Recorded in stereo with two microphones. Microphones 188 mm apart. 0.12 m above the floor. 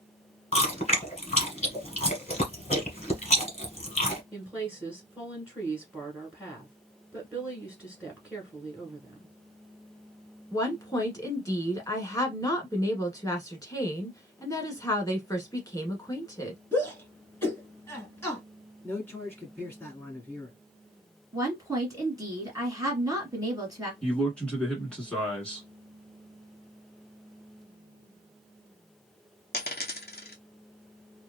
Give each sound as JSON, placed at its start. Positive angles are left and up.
{"t": 0.5, "sound": "chewing", "side_deg": 35, "distance_m": 1.6}
{"t": 4.3, "sound": "a woman speaking", "side_deg": -5, "distance_m": 1.3}
{"t": 10.5, "sound": "a woman speaking", "side_deg": 20, "distance_m": 1.1}
{"t": 16.7, "sound": "a shout", "side_deg": 10, "distance_m": 1.3}
{"t": 18.8, "sound": "a man speaking", "side_deg": 10, "distance_m": 1.7}
{"t": 21.3, "sound": "a woman speaking", "side_deg": -20, "distance_m": 1.9}
{"t": 24.0, "sound": "a man speaking", "side_deg": 5, "distance_m": 1.2}
{"t": 29.5, "sound": "a dropped coin", "side_deg": 60, "distance_m": 0.6}